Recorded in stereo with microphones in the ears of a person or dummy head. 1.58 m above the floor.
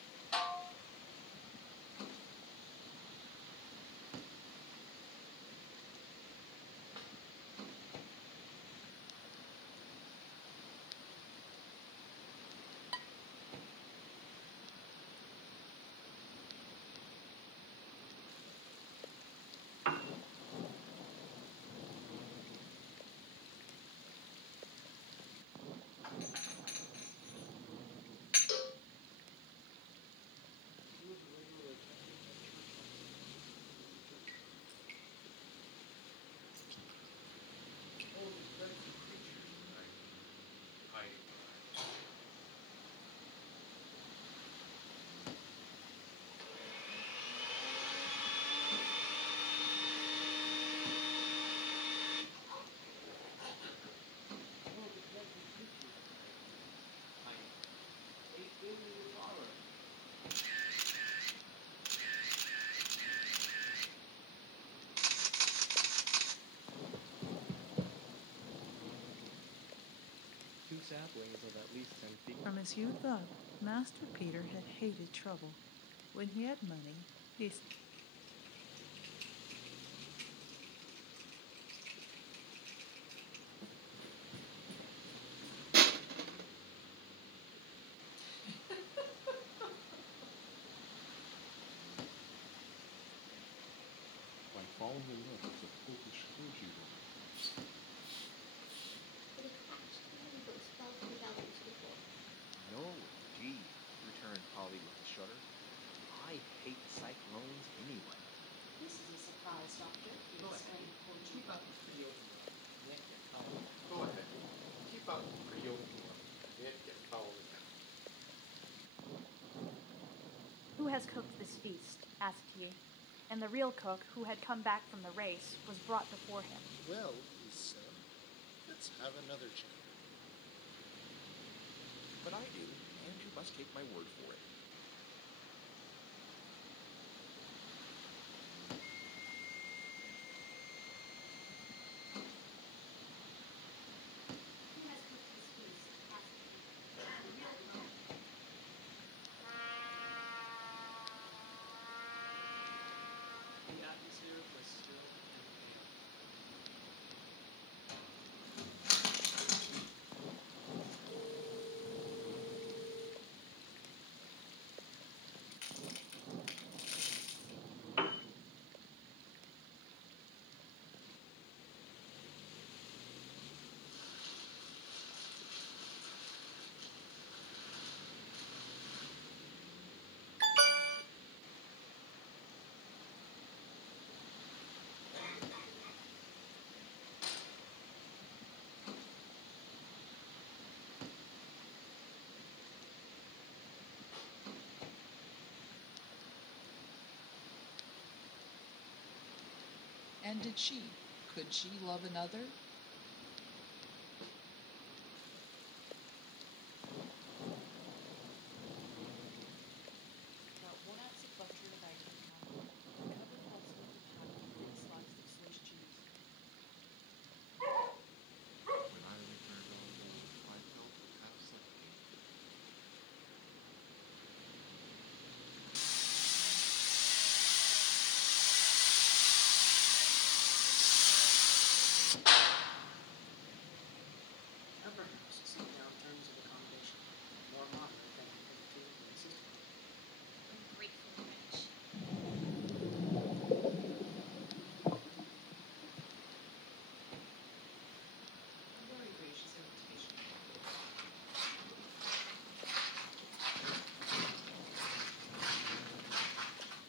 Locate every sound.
0.3 s dishes clattering: 5° left (ahead or behind), 1.4 m
6.9 s a drawer: 25° right (ahead or behind), 3.5 m
12.9 s dishes clattering: 10° right (ahead or behind), 1.0 m
19.9 s a piano: 65° right (ahead or behind), 0.8 m
26.0 s a doorbell: 10° right (ahead or behind), 3.5 m
28.5 s a cowbell: 60° left (ahead or behind), 1.5 m
31.0 s a man speaking: 50° right (ahead or behind), 3.5 m
34.3 s dripping: 40° right (ahead or behind), 2.5 m
38.1 s a man speaking: 40° left (ahead or behind), 6 m
41.7 s a gunshot: 20° left (ahead or behind), 5.5 m
46.3 s a blender: 5° right (ahead or behind), 4 m
52.3 s a zipper: 50° left (ahead or behind), 7 m
54.7 s a man speaking: 30° right (ahead or behind), 2.5 m
60.3 s a camera shutter: 85° right, 0.8 m
66.9 s knocking: 25° right (ahead or behind), 2 m
70.7 s a man speaking: 55° right (ahead or behind), 0.6 m
72.5 s a woman speaking: 55° left (ahead or behind), 0.6 m
77.7 s typing on a keyboard: 50° right (ahead or behind), 3.5 m
83.6 s running footsteps: 65° right (ahead or behind), 3.5 m; by 85.6 s 70° right (ahead or behind), 4.5 m
85.7 s crushing: 45° right (ahead or behind), 0.5 m
88.2 s a giggle: 20° left (ahead or behind), 5.5 m
94.5 s a man speaking: 40° left (ahead or behind), 0.9 m
97.3 s a splash: 30° right (ahead or behind), 1.1 m
99.4 s a woman speaking: 20° left (ahead or behind), 5 m
102.6 s a man speaking: 10° left (ahead or behind), 0.8 m
108.8 s a woman speaking: 25° left (ahead or behind), 4.5 m
110.4 s a man speaking: 85° right, 2 m
113.9 s a man speaking: 15° left (ahead or behind), 6.5 m
120.8 s a woman speaking: 15° right (ahead or behind), 0.6 m
126.8 s a man speaking: 30° left (ahead or behind), 1.0 m
132.2 s a man speaking: 30° left (ahead or behind), 0.9 m
138.8 s a flute: 55° left (ahead or behind), 1.4 m
144.8 s a woman speaking: 50° left (ahead or behind), 9 m
147.0 s a cough: 20° left (ahead or behind), 6.5 m
149.4 s a trumpet: 20° left (ahead or behind), 7 m
153.7 s a man speaking: 80° right, 2.5 m
157.9 s a cupboard door: 45° left (ahead or behind), 3.5 m
161.1 s a phone ringing: 70° left (ahead or behind), 3 m
165.5 s a crack: 40° left (ahead or behind), 3.5 m
168.0 s a piano: 10° right (ahead or behind), 2 m
173.8 s crumpling: 25° left (ahead or behind), 8 m
180.4 s an alarm: 55° right (ahead or behind), 1.5 m
185.1 s a cough: 50° left (ahead or behind), 8.5 m
187.2 s a gunshot: 70° left (ahead or behind), 2.0 m
194.1 s a pop: 10° left (ahead or behind), 3 m
200.2 s a woman speaking: centre (ahead or behind), 1.4 m
204.2 s a snare drum: 75° right (ahead or behind), 3 m
210.6 s a woman speaking: 40° left (ahead or behind), 1.9 m
217.6 s a dog barking: 65° right (ahead or behind), 3 m
218.9 s a man speaking: 65° right (ahead or behind), 1.5 m
225.8 s hammering: 75° left (ahead or behind), 0.8 m
232.2 s a clap: 60° left (ahead or behind), 0.9 m
234.8 s a man speaking: 65° left (ahead or behind), 3.5 m
240.5 s a woman speaking: 50° right (ahead or behind), 2.0 m
241.9 s a splash: 25° left (ahead or behind), 1.0 m
248.7 s a woman speaking: 45° left (ahead or behind), 9 m
250.2 s footsteps: 25° right (ahead or behind), 4.5 m; by 256.8 s 75° right (ahead or behind), 5 m